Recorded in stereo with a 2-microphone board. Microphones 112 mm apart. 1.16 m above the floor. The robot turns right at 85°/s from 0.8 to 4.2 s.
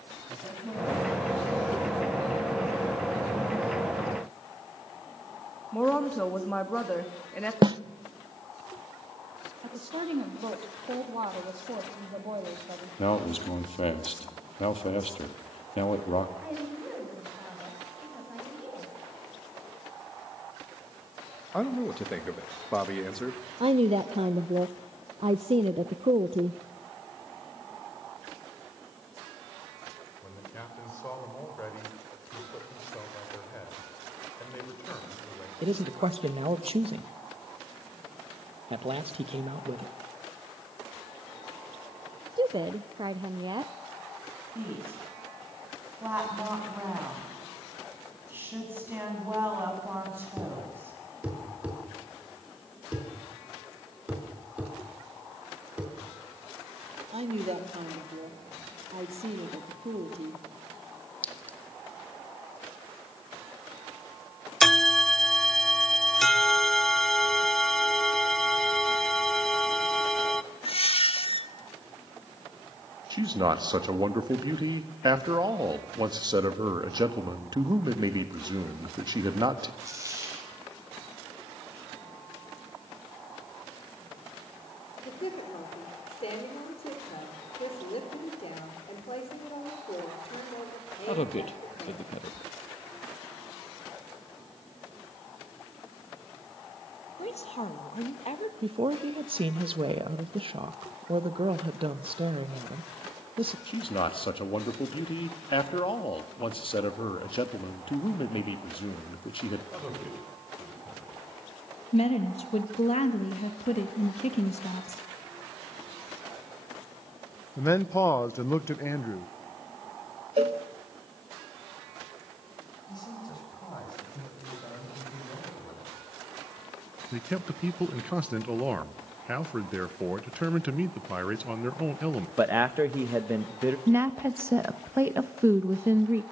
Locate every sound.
0.3 s a man speaking: 20° right, 8.5 m; by 3.9 s 120° right, 8.5 m
5.7 s a woman speaking: 10° left (ahead or behind), 2.5 m
7.6 s a snare drum: 40° right (ahead or behind), 0.6 m
9.6 s a woman speaking: 55° right (ahead or behind), 2.5 m
13.0 s a man speaking: 65° left (ahead or behind), 1.9 m
16.4 s a woman speaking: 15° right (ahead or behind), 7.5 m
21.5 s a man speaking: 5° left (ahead or behind), 1.5 m
23.6 s a woman speaking: 60° right (ahead or behind), 0.9 m
30.2 s a man speaking: 20° left (ahead or behind), 4.5 m
35.6 s a man speaking: 60° right (ahead or behind), 1.5 m
42.4 s a woman speaking: 40° right (ahead or behind), 0.6 m
44.5 s a woman speaking: 20° right (ahead or behind), 8 m
50.4 s a thud: 10° right (ahead or behind), 5.5 m
57.1 s a woman speaking: 65° right (ahead or behind), 2.0 m
61.2 s a clink: 15° left (ahead or behind), 1.2 m
64.6 s a bell: 5° left (ahead or behind), 1.0 m
70.7 s a squeak: 60° left (ahead or behind), 0.7 m
73.1 s a man speaking: 40° right (ahead or behind), 1.6 m
79.8 s a dropped coin: 25° right (ahead or behind), 6.5 m
85.0 s a woman speaking: 60° left (ahead or behind), 5 m
91.1 s a man speaking: 70° left (ahead or behind), 1.1 m
97.2 s a woman speaking: 70° left (ahead or behind), 1.8 m
98.6 s a woman speaking: 50° right (ahead or behind), 1.0 m
103.7 s a man speaking: 50° left (ahead or behind), 1.5 m
109.7 s a man speaking: 10° right (ahead or behind), 6 m
111.9 s a woman speaking: 70° left (ahead or behind), 1.8 m
117.6 s a man speaking: 25° left (ahead or behind), 0.6 m
120.4 s a cowbell: 65° right (ahead or behind), 1.3 m
122.9 s a man speaking: 40° left (ahead or behind), 9 m
127.1 s a man speaking: 10° right (ahead or behind), 1.0 m
132.4 s a man speaking: 20° right (ahead or behind), 1.0 m
133.9 s a woman speaking: 20° right (ahead or behind), 0.9 m